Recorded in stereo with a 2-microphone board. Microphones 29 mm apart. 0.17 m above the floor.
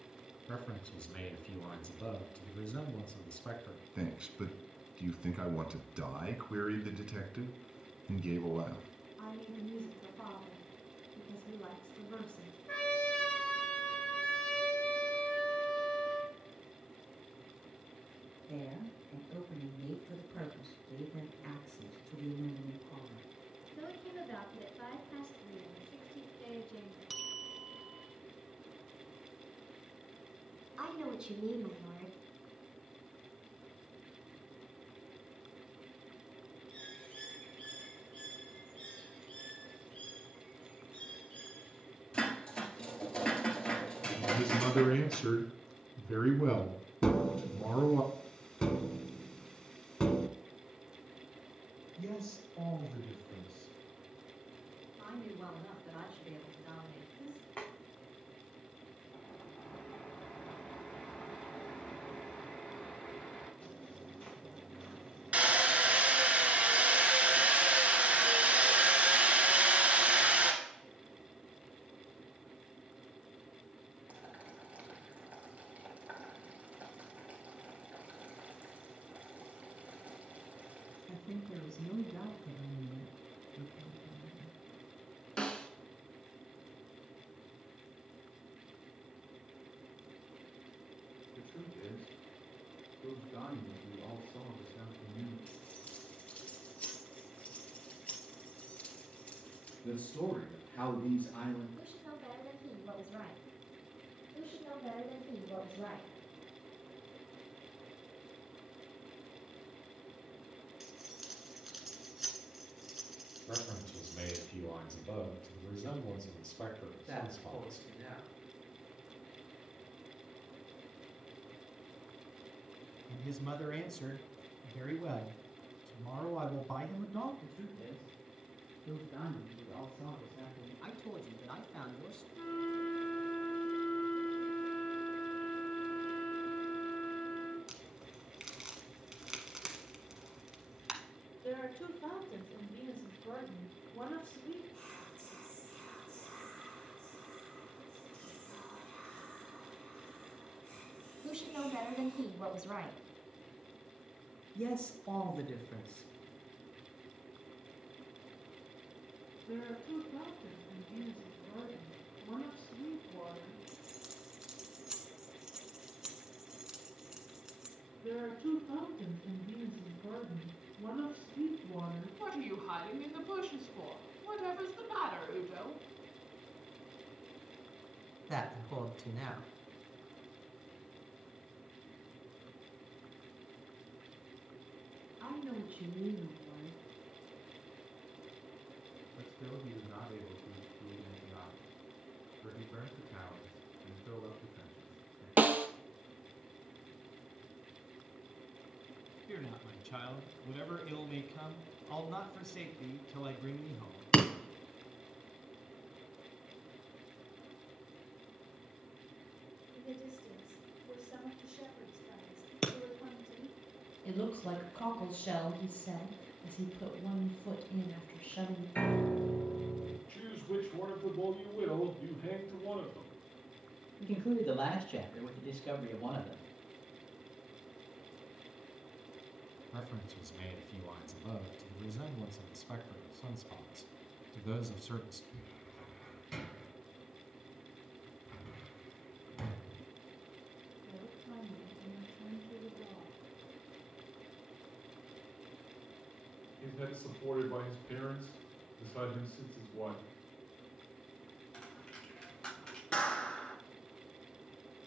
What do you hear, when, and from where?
0.5 s a man speaking: 40° left (ahead or behind), 1.4 m
4.0 s a man speaking: 35° right (ahead or behind), 1.2 m
9.2 s a woman speaking: 45° left (ahead or behind), 1.4 m
12.7 s a trumpet: 45° left (ahead or behind), 1.9 m
18.5 s a woman speaking: 15° left (ahead or behind), 3 m
23.8 s a woman speaking: 35° left (ahead or behind), 2 m
27.1 s a bell: 5° right (ahead or behind), 0.7 m
30.8 s a woman speaking: 30° right (ahead or behind), 1.8 m
36.7 s a bird: 45° left (ahead or behind), 2.5 m
42.1 s dishes clattering: 35° left (ahead or behind), 2 m
44.2 s a man speaking: 30° left (ahead or behind), 1.4 m
47.0 s tapping: 30° left (ahead or behind), 0.6 m
52.0 s a man speaking: 20° left (ahead or behind), 3.5 m
55.0 s a woman speaking: 35° right (ahead or behind), 3.5 m
57.6 s boiling: 40° left (ahead or behind), 3 m
63.6 s footsteps: 45° left (ahead or behind), 4.5 m; by 66.3 s 10° left (ahead or behind), 5 m
65.3 s hammering: 55° right (ahead or behind), 1.8 m
74.1 s boiling: 60° right (ahead or behind), 2 m
81.1 s a woman speaking: 25° left (ahead or behind), 1.1 m
85.4 s a snare drum: 35° left (ahead or behind), 1.2 m
91.3 s a man speaking: 55° left (ahead or behind), 3.5 m
95.5 s keys jangling: 60° left (ahead or behind), 2.5 m
99.8 s a man speaking: 60° left (ahead or behind), 2.5 m
101.8 s a woman speaking: 45° right (ahead or behind), 1.5 m
104.3 s a woman speaking: 50° left (ahead or behind), 3 m
110.8 s keys jangling: 5° right (ahead or behind), 1.4 m
113.5 s a man speaking: 30° left (ahead or behind), 4.5 m
117.1 s a man speaking: 50° right (ahead or behind), 2.5 m
123.1 s a man speaking: 15° left (ahead or behind), 1.0 m
127.4 s a man speaking: 20° left (ahead or behind), 2.5 m
130.8 s a man speaking: 30° left (ahead or behind), 1.2 m
132.3 s a flute: 55° left (ahead or behind), 1.1 m
137.7 s a crack: 15° right (ahead or behind), 1.3 m
141.4 s a woman speaking: 60° left (ahead or behind), 3.5 m
144.7 s whispering: 35° left (ahead or behind), 4.5 m
151.2 s a woman speaking: 30° right (ahead or behind), 1.4 m
154.6 s a man speaking: 45° left (ahead or behind), 1.9 m
159.5 s a woman speaking: 60° left (ahead or behind), 3 m
163.7 s keys jangling: 20° right (ahead or behind), 1.2 m
168.0 s a woman speaking: 50° right (ahead or behind), 2 m
172.2 s a woman speaking: 30° right (ahead or behind), 1.5 m
178.3 s a man speaking: 5° right (ahead or behind), 1.1 m
185.2 s a woman speaking: 60° right (ahead or behind), 2 m
189.2 s a man speaking: 15° right (ahead or behind), 1.3 m
195.4 s a snare drum: 85° right, 0.7 m
199.3 s a man speaking: 15° left (ahead or behind), 1.1 m
204.1 s breaking glass: 35° left (ahead or behind), 2.5 m
209.7 s a woman speaking: 25° right (ahead or behind), 4 m
212.6 s breaking glass: 25° left (ahead or behind), 0.8 m
214.1 s a woman speaking: 65° left (ahead or behind), 3 m
218.8 s a piano: 60° left (ahead or behind), 1.0 m
220.1 s a man speaking: 50° left (ahead or behind), 4 m
224.0 s a man speaking: 45° left (ahead or behind), 4 m
229.7 s a man speaking: centre (ahead or behind), 1.0 m
235.3 s a cupboard door: 10° left (ahead or behind), 1.2 m
240.9 s a woman speaking: 30° right (ahead or behind), 2.5 m
246.6 s a man speaking: 55° left (ahead or behind), 3 m
251.5 s a dropped coin: 30° left (ahead or behind), 3.5 m
252.9 s a clap: 40° left (ahead or behind), 2.5 m